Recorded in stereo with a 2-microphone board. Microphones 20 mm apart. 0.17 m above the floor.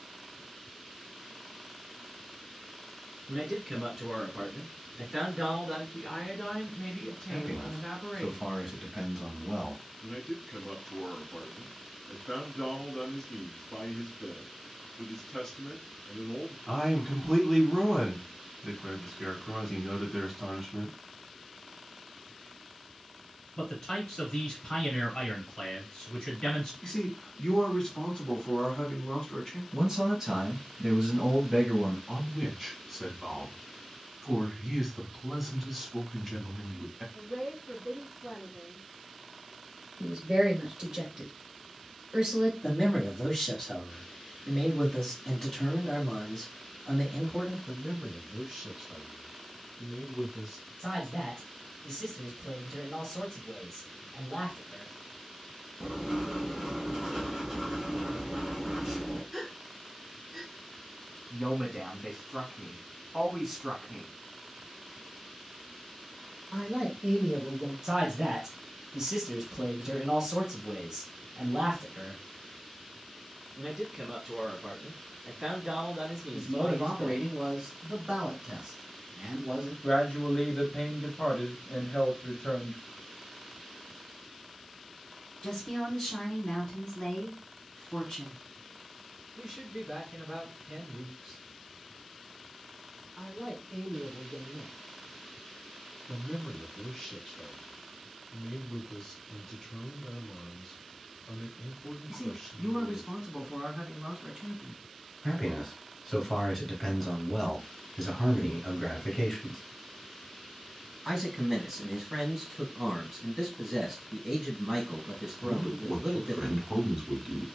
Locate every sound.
3.3 s a man speaking: 10° right (ahead or behind), 1.6 m
5.9 s a woman speaking: 30° left (ahead or behind), 1.8 m
7.3 s a man speaking: 10° left (ahead or behind), 1.0 m
10.0 s a man speaking: 5° left (ahead or behind), 1.6 m
16.7 s a man speaking: 5° right (ahead or behind), 2 m
23.6 s a man speaking: 35° left (ahead or behind), 1.5 m
26.8 s a man speaking: 35° left (ahead or behind), 1.4 m
29.7 s a man speaking: 20° right (ahead or behind), 1.4 m
32.1 s a man speaking: centre (ahead or behind), 1.1 m
37.1 s a woman speaking: 10° right (ahead or behind), 1.1 m
40.0 s a woman speaking: 30° right (ahead or behind), 1.6 m
42.6 s a man speaking: 20° left (ahead or behind), 1.1 m
47.7 s a man speaking: 15° right (ahead or behind), 1.9 m
50.8 s a man speaking: 25° left (ahead or behind), 1.4 m
55.8 s writing: 25° right (ahead or behind), 1.5 m
59.3 s a gasp: centre (ahead or behind), 0.7 m
61.3 s a man speaking: 15° right (ahead or behind), 1.2 m
66.5 s a man speaking: 35° right (ahead or behind), 1.4 m
67.8 s a man speaking: 30° right (ahead or behind), 1.2 m
73.6 s a man speaking: 30° right (ahead or behind), 1.7 m
76.3 s a man speaking: 25° right (ahead or behind), 1.3 m
79.8 s a man speaking: 30° left (ahead or behind), 1.4 m
85.4 s a woman speaking: 35° left (ahead or behind), 1.9 m
89.4 s a man speaking: 5° right (ahead or behind), 2 m
93.2 s a man speaking: 20° right (ahead or behind), 1.0 m
96.1 s a man speaking: 15° left (ahead or behind), 1.4 m
102.1 s a man speaking: 20° right (ahead or behind), 2 m
105.2 s a man speaking: 10° left (ahead or behind), 1.5 m
111.0 s a man speaking: 25° right (ahead or behind), 1.5 m
115.4 s a man speaking: 30° right (ahead or behind), 1.4 m